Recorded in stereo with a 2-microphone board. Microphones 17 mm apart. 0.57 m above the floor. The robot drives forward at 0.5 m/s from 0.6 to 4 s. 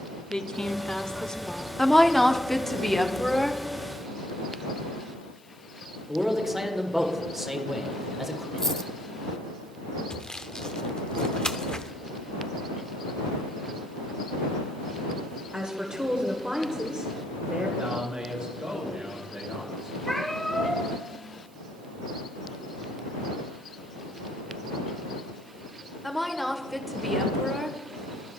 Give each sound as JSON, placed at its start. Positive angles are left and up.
{"t": 0.3, "sound": "a woman speaking", "side_deg": 55, "distance_m": 1.0}
{"t": 1.8, "sound": "a woman speaking", "side_deg": 25, "distance_m": 1.0}
{"t": 6.1, "sound": "a man speaking", "side_deg": -25, "distance_m": 1.6}
{"t": 8.6, "sound": "a dropped coin", "side_deg": 25, "distance_m": 0.9}
{"t": 10.1, "sound": "sawing", "side_deg": 60, "distance_m": 0.9}
{"t": 15.5, "sound": "a woman speaking", "side_deg": -70, "distance_m": 1.6}
{"t": 17.8, "sound": "a man speaking", "side_deg": -70, "distance_m": 7.0}
{"t": 20.0, "sound": "a cat meowing", "side_deg": 25, "distance_m": 4.0}
{"t": 26.0, "sound": "a woman speaking", "side_deg": 5, "distance_m": 1.6}